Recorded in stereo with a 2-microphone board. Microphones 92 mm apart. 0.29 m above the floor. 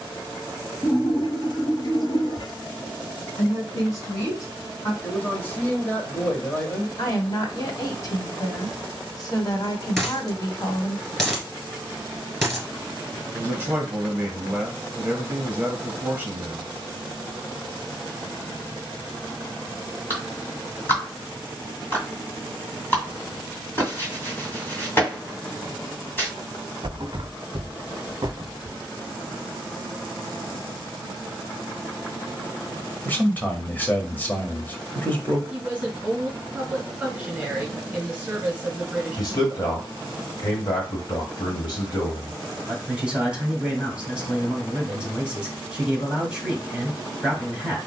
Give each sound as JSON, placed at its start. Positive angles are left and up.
{"t": 0.8, "sound": "a splash", "side_deg": 55, "distance_m": 1.2}
{"t": 3.4, "sound": "a woman speaking", "side_deg": 35, "distance_m": 3.0}
{"t": 5.0, "sound": "a man speaking", "side_deg": 20, "distance_m": 0.9}
{"t": 7.0, "sound": "a woman speaking", "side_deg": 45, "distance_m": 1.3}
{"t": 10.0, "sound": "a dropped coin", "side_deg": 5, "distance_m": 1.5}
{"t": 13.3, "sound": "a man speaking", "side_deg": -25, "distance_m": 1.4}
{"t": 20.1, "sound": "a clap", "side_deg": 25, "distance_m": 2.0}
{"t": 26.8, "sound": "a thud", "side_deg": -60, "distance_m": 0.7}
{"t": 33.0, "sound": "a man speaking", "side_deg": 20, "distance_m": 0.9}
{"t": 35.5, "sound": "a woman speaking", "side_deg": -15, "distance_m": 1.4}
{"t": 39.2, "sound": "a man speaking", "side_deg": 40, "distance_m": 1.6}
{"t": 42.7, "sound": "a man speaking", "side_deg": -10, "distance_m": 1.7}